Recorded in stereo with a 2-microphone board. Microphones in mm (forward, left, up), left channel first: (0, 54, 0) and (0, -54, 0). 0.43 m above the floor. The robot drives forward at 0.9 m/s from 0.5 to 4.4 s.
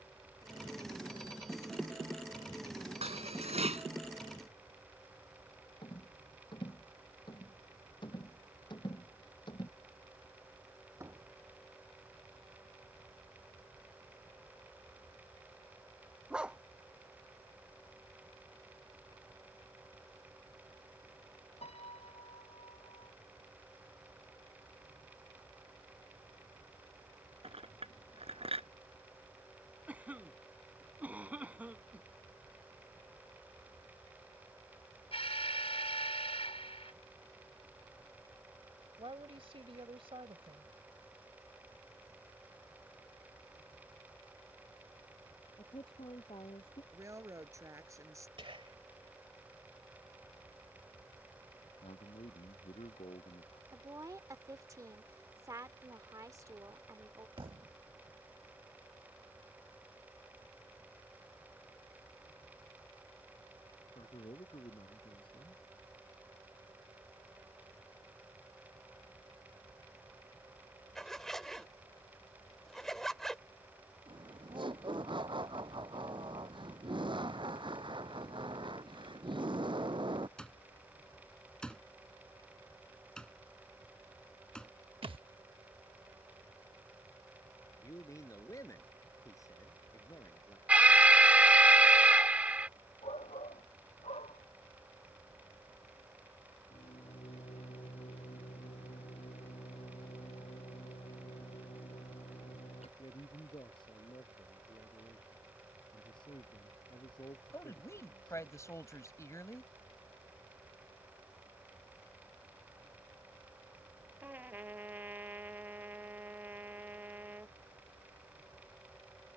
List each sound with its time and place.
3.0 s dishes clattering: 75° right (ahead or behind); by 3.9 s 80° right
5.8 s a rattle: 45° left (ahead or behind)
11.0 s a door slam: 25° right (ahead or behind)
16.3 s a dog barking: 10° right (ahead or behind)
21.6 s a piano: 70° left (ahead or behind)
27.4 s a clink: 65° right (ahead or behind)
29.9 s a cough: 15° right (ahead or behind)
35.1 s an alarm: 60° left (ahead or behind)
39.0 s a woman speaking: 60° right (ahead or behind)
45.6 s a woman speaking: 55° left (ahead or behind)
46.9 s a woman speaking: 30° right (ahead or behind)
48.4 s whispering: 55° right (ahead or behind)
51.8 s a man speaking: 70° left (ahead or behind)
53.7 s a woman speaking: 30° right (ahead or behind)
57.4 s a thud: 55° right (ahead or behind)
64.0 s a man speaking: 55° left (ahead or behind)
71.0 s a zipper: 5° left (ahead or behind)
74.1 s laughter: 45° right (ahead or behind)
80.4 s an alarm clock: 10° left (ahead or behind)
85.0 s a thud: 55° right (ahead or behind)
87.8 s a man speaking: 30° left (ahead or behind)
90.7 s an alarm: 10° right (ahead or behind)
93.0 s a shout: 80° left
96.7 s a microwave: 75° left (ahead or behind)
103.0 s a man speaking: 45° left (ahead or behind)
107.5 s a woman speaking: 25° left (ahead or behind)
114.2 s a trumpet: 15° right (ahead or behind)